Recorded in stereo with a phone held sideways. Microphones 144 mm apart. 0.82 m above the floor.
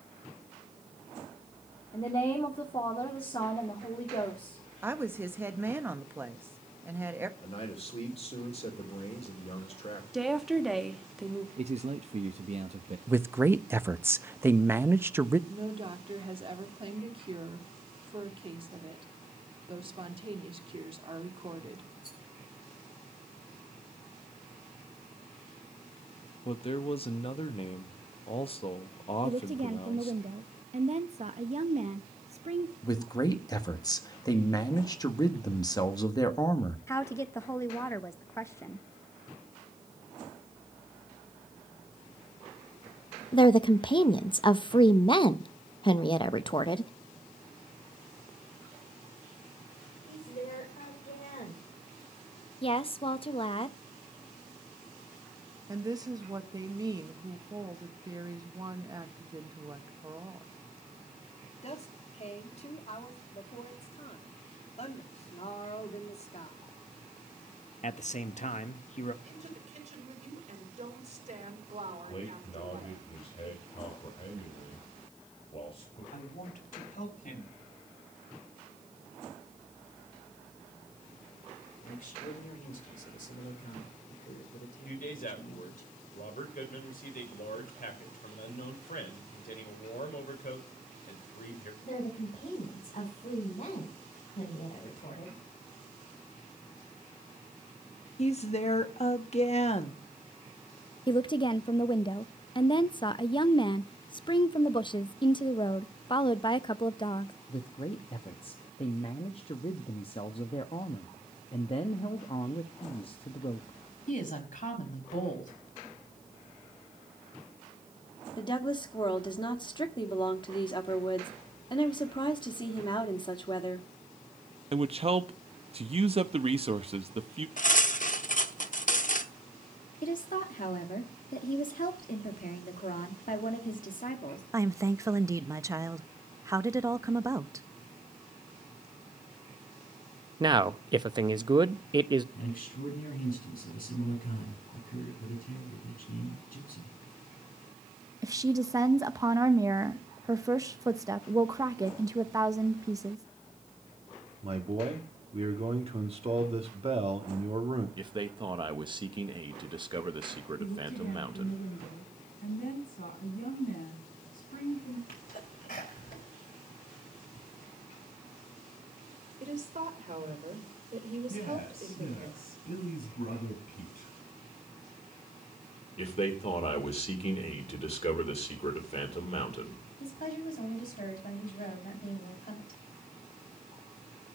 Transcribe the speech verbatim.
In the name of the Father, the Son, and the Holy Ghost. I was his head man on the place, and had er a night of sleep soon set the brains in Young's trap. Day after day, they moved. It is late for you to be out of bed. With great efforts, they managed to rid. No doctor has ever claimed a cure for a case of it, though spontaneous cures are recorded. But there was another name, also often pronounced. He looked again from the window, and then saw a young man spring. With great efforts, they managed to rid themselves of their armor. How to get the holy water was the question. They're the companions of free men, Henrietta retorted. He's there again. Yes, Walter lad. And this is what they mean who hold that there is one active intellect for all. Dusk came two hours before its time. Thunder snarled in the sky. At the same time, he wrote, "Into the kitchen with you and don't stand glowering." Blake nodded his head comprehendingly, while Squid. I want to help him. An extraordinary instance of a similar kind. A few days afterwards, Robert Goodman received a large package from an unknown friend containing a warm overcoat and three pairs. They're the companions of free men, Henrietta retorted. He's there again. He looked again from the window, and then saw a young man spring from the bushes into the road, followed by a couple of dogs. With great efforts, they managed to rid themselves of their armor, and then held on with ease to the rope. He is uncommonly bold. The Douglas squirrel does not strictly belong to these upper woods, and I was surprised to see him out in such weather. And which help to use up the resources the few. It is thought, however, that he was helped in preparing the Quran by one of his disciples. I am thankful indeed, my child. How did it all come about? Now, if a thing is good, it is... An extraordinary instance of a similar kind occurred with a terrier bitch named Gypsy. If she descends upon our mirror, her first footstep will crack it into a thousand pieces. My boy, we are going to install this bell in your room. If they thought I was seeking aid to discover the secret of Phantom Mountain. And then saw a young man spring from... It is thought, however, that he was yes, helped in yes, Billy's brother Pete. If they thought I was seeking aid to discover the secret of Phantom Mountain. His pleasure was only disturbed by his road not being well cut.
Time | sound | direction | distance
1.9 | a woman speaking | 35° left (ahead or behind) | 1.8 m
4.8 | a woman speaking | 15° right (ahead or behind) | 1.0 m
7.4 | a man speaking | 45° left (ahead or behind) | 3 m
10.1 | a woman speaking | centre (ahead or behind) | 1.4 m
11.6 | a man speaking | 50° right (ahead or behind) | 0.5 m
13.1 | a man speaking | 15° right (ahead or behind) | 0.5 m
15.5 | a woman speaking | 40° right (ahead or behind) | 1.5 m
22.0 | a rattle | 80° left | 7.5 m
26.4 | a man speaking | 40° left (ahead or behind) | 0.9 m
29.2 | a woman speaking | 50° right (ahead or behind) | 0.7 m
32.8 | a man speaking | 25° left (ahead or behind) | 1.2 m
36.9 | a woman speaking | 20° left (ahead or behind) | 0.7 m
43.3 | a woman speaking | 35° left (ahead or behind) | 0.6 m
50.1 | a woman speaking | 65° left (ahead or behind) | 4 m
52.6 | a woman speaking | 40° left (ahead or behind) | 0.6 m
55.7 | a woman speaking | 25° right (ahead or behind) | 1.1 m
61.6 | a woman speaking | 45° left (ahead or behind) | 2.0 m
67.8 | a man speaking | 55° left (ahead or behind) | 0.8 m
69.2 | a woman speaking | 55° right (ahead or behind) | 4.5 m
72.1 | a man speaking | 45° left (ahead or behind) | 4 m
76.1 | a man speaking | 70° left (ahead or behind) | 5.5 m
81.8 | a man speaking | 65° left (ahead or behind) | 3.5 m
84.8 | a man speaking | 75° left (ahead or behind) | 4 m
91.8 | a woman speaking | 75° left (ahead or behind) | 4.5 m
98.2 | a woman speaking | 50° left (ahead or behind) | 1.3 m
101.1 | a woman speaking | 35° left (ahead or behind) | 0.5 m
107.5 | a man speaking | 40° left (ahead or behind) | 0.8 m
114.1 | a woman speaking | 65° left (ahead or behind) | 4.5 m
118.4 | a woman speaking | 35° left (ahead or behind) | 1.6 m
124.7 | a man speaking | 45° right (ahead or behind) | 0.7 m
127.6 | cutlery clinking | 65° left (ahead or behind) | 0.8 m
130.0 | a woman speaking | 65° left (ahead or behind) | 1.8 m
134.5 | a woman speaking | 20° right (ahead or behind) | 0.6 m
140.4 | a man speaking | 30° right (ahead or behind) | 0.5 m
142.3 | a man speaking | 75° left (ahead or behind) | 7 m
148.2 | a woman speaking | 25° right (ahead or behind) | 0.8 m
154.4 | a man speaking | 45° right (ahead or behind) | 1.9 m
158.0 | a man speaking | 35° right (ahead or behind) | 1.0 m
160.6 | a woman speaking | 80° left | 8 m
165.1 | a sneeze | 80° left | 5 m
169.4 | a woman speaking | 65° right (ahead or behind) | 3 m
171.3 | a man speaking | 80° left | 7 m
176.0 | a man speaking | 45° left (ahead or behind) | 3 m
180.0 | a woman speaking | 80° left | 6 m